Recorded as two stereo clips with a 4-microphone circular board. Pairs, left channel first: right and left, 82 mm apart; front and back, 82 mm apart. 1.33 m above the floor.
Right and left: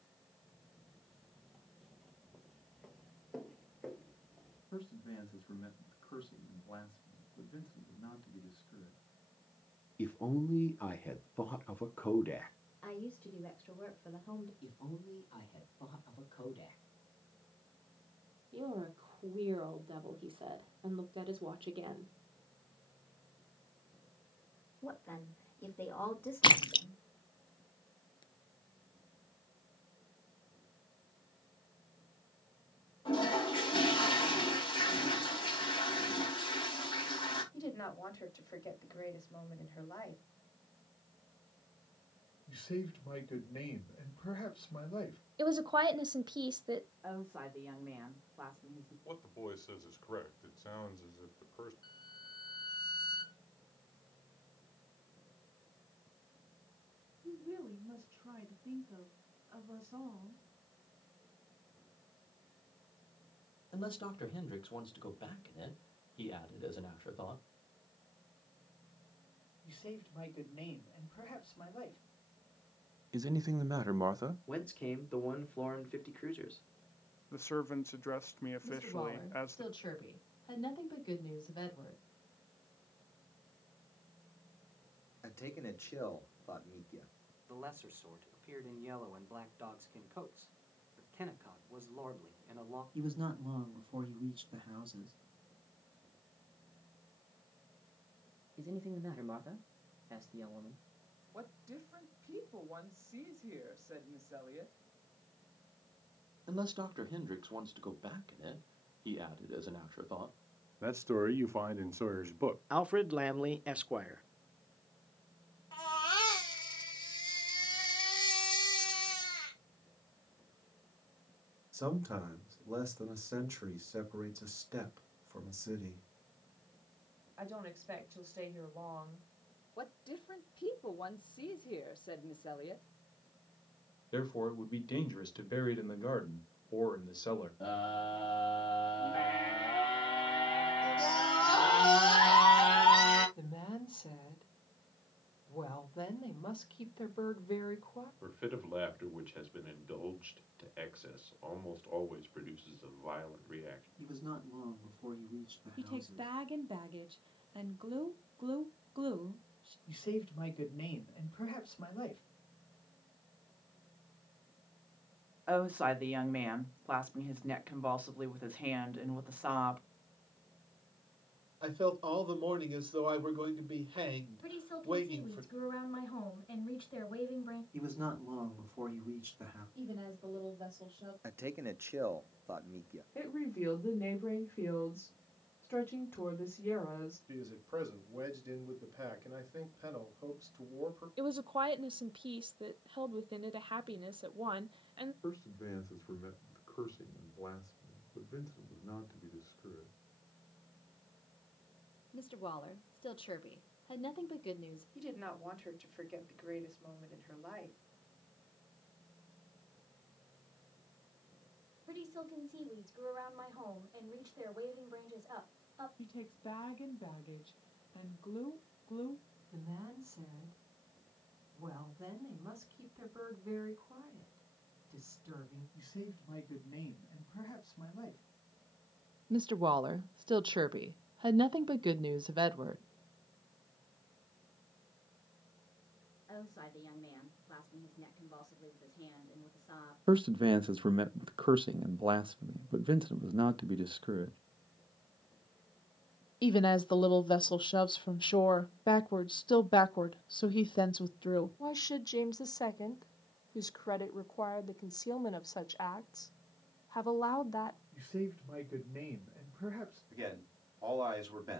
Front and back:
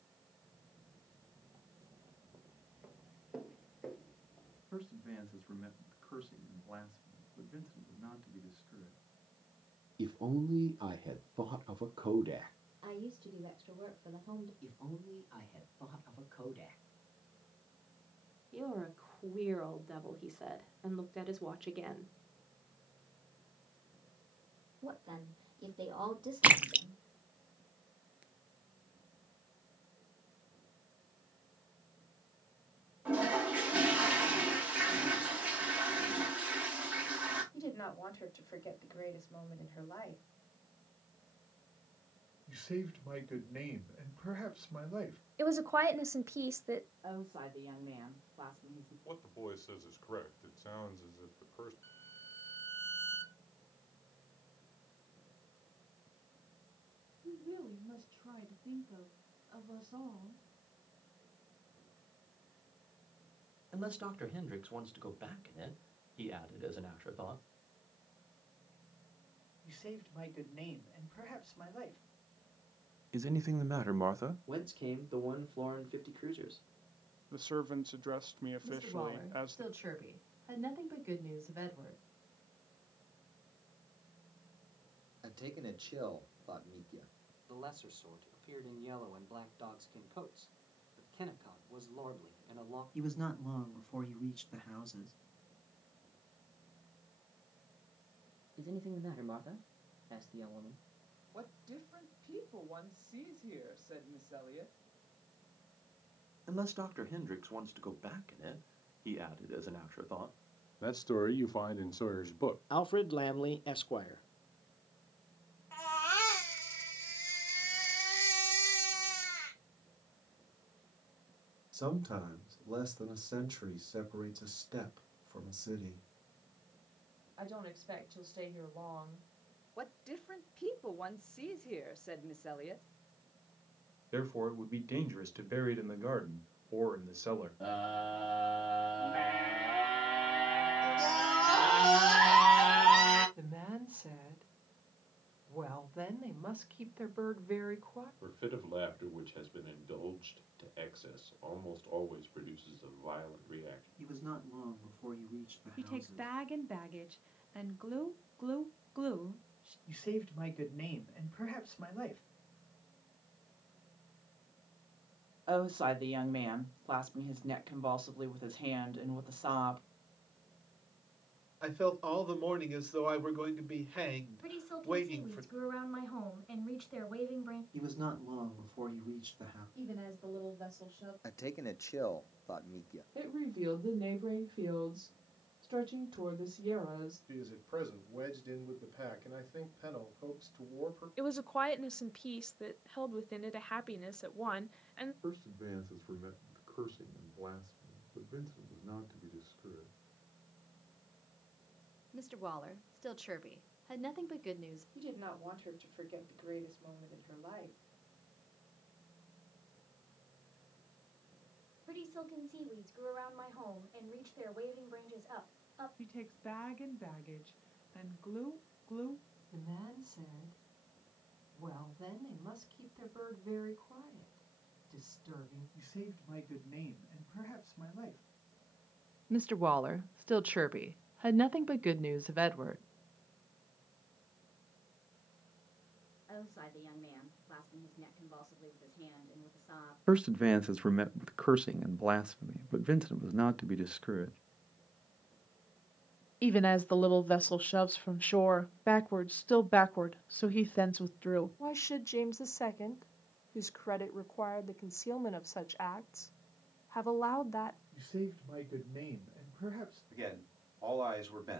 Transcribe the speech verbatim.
First advances were met with cursing and blasphemy, but Vincent was not to be discouraged. If only I had thought of a Kodak. I used to do extra work for the home. If only I had thought of a Kodak. You're a queer old devil, he said, and looked at his watch again. What then, if they all disliked him? He did not want her to forget the greatest moment in her life. You saved my good name, and perhaps my life. It was a quietness and peace that... Oh, sighed the young man, clasping his... What the boy says is correct. It sounds as if the person... You really must try to think of, of us all. Unless Doctor Hendricks wants to go back in it, he added as an afterthought. You saved my good name, and perhaps my life. Is anything the matter, Martha? Whence came the one floor and fifty cruisers? The servants addressed me officially Mister Waller, as still chirpy, had nothing but good news of Edward. I've taken a chill, thought Mitya. The lesser sort appeared in yellow and black dogskin coats, but Kennicott was lordly in a long... He was not long before he reached the houses. Is anything the matter, Martha? Asked the young woman. What different people one sees here, said Miss Elliot. Unless Doctor Hendricks wants to go back in it, he added as an afterthought. That story you find in Sawyer's book. Alfred Lamley, Esquire. Sometimes less than a century separates a step from a city. I don't expect you'll stay here long. What different people one sees here, said Miss Elliot. Therefore it would be dangerous to bury it in the garden or in the cellar. Uh... The man said, well then they must keep their bird very quiet. For fit of laughter which has been indulged to excess almost always produces a violent reaction. He was not long before he reached the he houses. He takes bag and baggage and glue, glue, glue. You saved my good name, and perhaps my life. Oh, sighed the young man, clasping his neck convulsively with his hand and with a sob. I felt all the morning as though I were going to be hanged. Pretty silky seaweeds for... grew around my home and reached their waving branch. He was not long before he reached the house. Even as the little vessel shook. I'd taken a chill, thought Mitya. It revealed the neighboring fields, stretching toward the Sierras. She is at present wedged in with the pack, and I think Pennell hopes to warp her... It was a quietness and peace that held within it a happiness at one, and... First advances were met with cursing and blasphemy, but Vincent was not to be discouraged. Mister Waller, still chirpy, had nothing but good news. He did not want her to forget the greatest moment in her life. Pretty silken seaweeds grew around my home and reached their waving branches up, up. He takes bag and baggage and glue, glue. The man said, well then they must keep their bird very quiet. Disturbing. You saved my good name and perhaps my life. Mister Waller, still chirpy, had nothing but good news of Edward. Oh, sighed the young man, clasping his neck convulsively with his hand and with a sob. First advances were met with cursing and blasphemy, but Vincent was not to be discouraged. Even as the little vessel shoves from shore, backward, still backward, so he thence withdrew. Why should James the Second, whose credit required the concealment of such acts, have allowed that? You saved my good name, and perhaps... Again, all eyes were bent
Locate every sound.
0.4 s footsteps: straight behind, 2 m; by 4.6 s 15° right, 1.4 m
4.7 s a man speaking: 95° right, 3 m
10.0 s a man speaking: 160° right, 0.8 m
12.8 s a woman speaking: 165° right, 2 m
14.6 s a man speaking: 80° right, 3.5 m
18.5 s a woman speaking: 95° left, 1.2 m
24.8 s a woman speaking: 155° right, 2.5 m
26.4 s a splash: 110° right, 0.6 m
33.0 s a toilet flushing: 105° right, 2.5 m
37.5 s a woman speaking: 50° right, 3 m
42.5 s a man speaking: 95° right, 4 m
45.4 s a woman speaking: 125° left, 0.8 m
47.0 s a woman speaking: 160° left, 1.8 m
49.0 s a man speaking: 50° right, 1.9 m
51.8 s a violin: 55° right, 0.8 m
57.2 s a woman speaking: 150° left, 4.5 m
63.7 s a man speaking: 105° right, 2.5 m
69.6 s a man speaking: 85° right, 5 m
73.1 s a man speaking: 130° left, 0.6 m
74.5 s a man speaking: 165° right, 2.5 m
77.3 s a man speaking: 150° right, 0.6 m
78.6 s a woman speaking: 120° right, 3 m
85.2 s a man speaking: 150° right, 1.9 m
87.5 s a man speaking: 155° left, 1.6 m
92.9 s a man speaking: 85° left, 1.5 m
98.6 s a man speaking: 145° left, 1.1 m
101.3 s a woman speaking: 145° left, 2.5 m
106.5 s a man speaking: 120° left, 1.3 m
110.8 s a man speaking: 35° left, 0.6 m
112.7 s a man speaking: 15° left, 0.7 m
115.7 s a baby crying: 60° right, 3 m
121.7 s a man speaking: 150° left, 2 m
127.4 s a woman speaking: 150° left, 5 m
129.8 s a woman speaking: 80° right, 1.0 m
134.1 s a man speaking: 125° right, 2 m
137.6 s a scream: 100° right, 4 m
143.4 s a woman speaking: 110° right, 2 m
148.2 s a man speaking: 165° left, 2.5 m
154.0 s a man speaking: 115° left, 5 m
155.8 s a woman speaking: 105° left, 1.2 m
159.9 s a man speaking: 75° right, 3.5 m
165.5 s a woman speaking: 160° left, 1.8 m
171.6 s a man speaking: 105° left, 1.8 m
174.4 s a woman speaking: 85° right, 5.5 m
177.7 s a man speaking: 155° left, 4 m
179.8 s a woman speaking: 130° left, 3 m
181.2 s a man speaking: 40° left, 0.6 m
183.2 s a woman speaking: 155° right, 2.0 m
187.3 s a man speaking: 140° left, 2.5 m
191.2 s a woman speaking: 80° left, 0.7 m
195.2 s a man speaking: 140° right, 2.5 m
202.1 s a woman speaking: 90° right, 1.0 m
204.9 s a woman speaking: 175° left, 3 m
211.9 s a woman speaking: 135° left, 4 m
216.0 s a woman speaking: 75° right, 1.3 m
219.5 s a woman speaking: 150° left, 5.5 m
225.7 s a man speaking: 55° right, 4.5 m
229.3 s a woman speaking: 110° left, 0.6 m
236.3 s a woman speaking: 50° right, 4.5 m
240.1 s a man speaking: 105° left, 0.6 m
246.4 s a woman speaking: 70° right, 0.7 m
251.6 s a woman speaking: 50° right, 0.7 m
257.9 s a man speaking: 155° left, 1.8 m
260.1 s a man speaking: 135° left, 3.5 m